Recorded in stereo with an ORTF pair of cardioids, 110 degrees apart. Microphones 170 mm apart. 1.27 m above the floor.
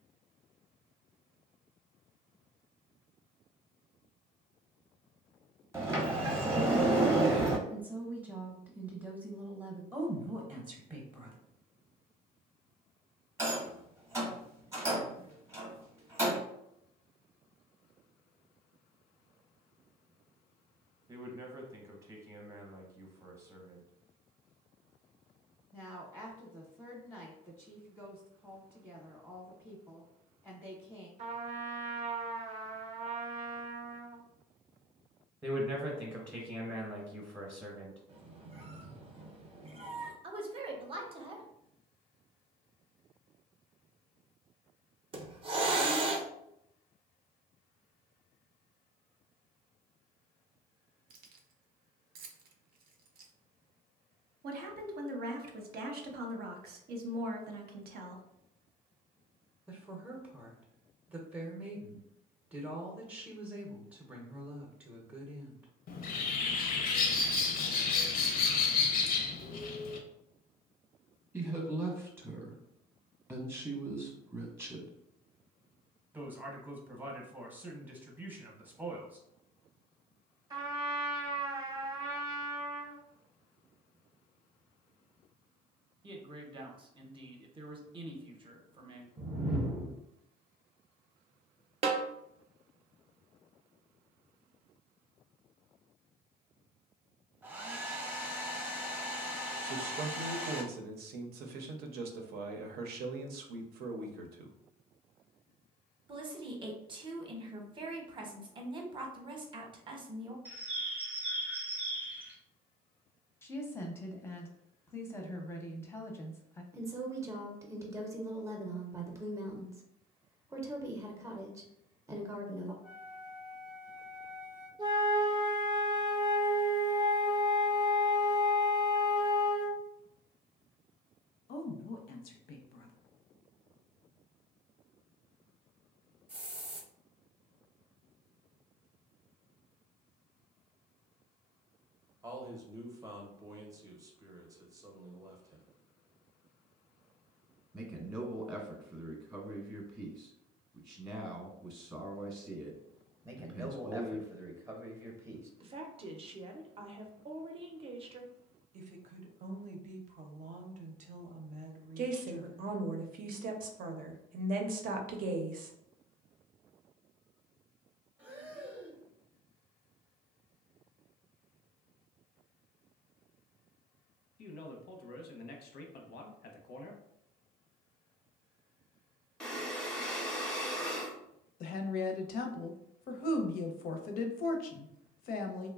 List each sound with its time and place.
5.7 s a sliding door: 15° right, 0.8 m
7.7 s a woman speaking: 15° right, 0.8 m
9.9 s a woman speaking: 20° right, 0.8 m
13.4 s a rattle: 15° right, 0.9 m
21.1 s a man speaking: 20° right, 0.8 m
25.7 s a woman speaking: 5° right, 0.7 m
31.2 s a trumpet: 40° right, 0.5 m
35.4 s a man speaking: 20° right, 0.8 m
38.1 s a squeak: 35° right, 0.7 m
40.2 s a woman speaking: 35° right, 0.7 m
45.1 s a hiss: 35° right, 0.6 m
51.1 s keys jangling: 65° right, 0.5 m
54.4 s a woman speaking: 65° right, 0.7 m
59.7 s a woman speaking: 10° right, 0.6 m
65.9 s a bird: 60° left, 0.6 m
71.3 s a woman speaking: 15° right, 0.9 m
76.1 s a man speaking: 10° right, 0.8 m
80.5 s a trumpet: 25° right, 0.8 m
86.0 s a man speaking: 30° right, 0.7 m
89.2 s a whoosh: 30° right, 0.8 m
91.8 s a snare drum: 35° right, 0.5 m
97.4 s a hair dryer: 15° right, 0.8 m
99.6 s a man speaking: 70° right, 0.6 m
106.1 s a woman speaking: 30° right, 0.8 m
110.5 s a bird: 10° right, 0.8 m
113.4 s a woman speaking: 15° left, 0.6 m
116.7 s a woman speaking: 20° right, 0.6 m
122.8 s a flute: 10° right, 0.9 m
124.8 s a flute: 25° right, 0.6 m
131.5 s a woman speaking: 65° left, 0.7 m
136.3 s a hiss: 10° right, 0.8 m
142.2 s a man speaking: 20° right, 0.7 m
147.7 s a man speaking: 10° right, 0.9 m
153.2 s a man speaking: 15° right, 0.7 m
155.6 s a woman speaking: 35° right, 0.6 m
158.7 s a woman speaking: 45° right, 0.7 m
162.0 s a woman speaking: 60° right, 0.6 m
168.2 s breathing: 10° right, 0.8 m
174.4 s a man speaking: 65° left, 0.7 m
179.4 s breathing: 5° left, 0.6 m
181.6 s a woman speaking: 60° left, 0.6 m